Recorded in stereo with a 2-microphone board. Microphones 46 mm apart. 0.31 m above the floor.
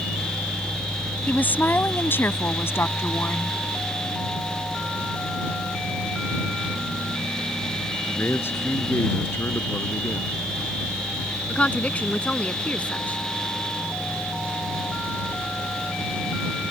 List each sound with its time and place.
1.3 s a woman speaking: 35° left (ahead or behind); by 3.5 s 65° left (ahead or behind)
8.1 s a man speaking: 60° left (ahead or behind)
11.5 s a woman speaking: 25° left (ahead or behind)